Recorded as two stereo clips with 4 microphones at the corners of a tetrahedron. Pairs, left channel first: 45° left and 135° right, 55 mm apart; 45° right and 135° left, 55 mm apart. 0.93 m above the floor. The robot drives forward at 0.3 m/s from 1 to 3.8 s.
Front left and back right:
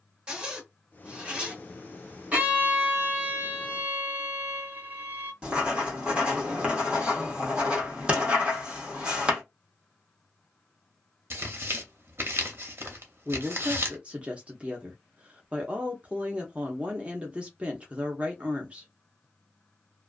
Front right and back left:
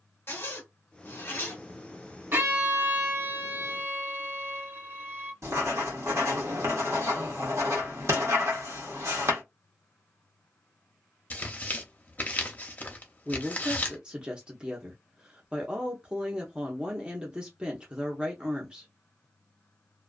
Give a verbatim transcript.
"We will test it," suggested the other, "by all pulling upon one end of this bench with our right arms."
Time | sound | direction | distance
0.3 | a zipper | 70° right | 1.1 m
2.3 | a violin | 170° left | 1.7 m
5.4 | writing | 155° left | 1.1 m
11.3 | tearing paper | 100° right | 0.6 m
13.2 | a woman speaking | 175° right | 0.6 m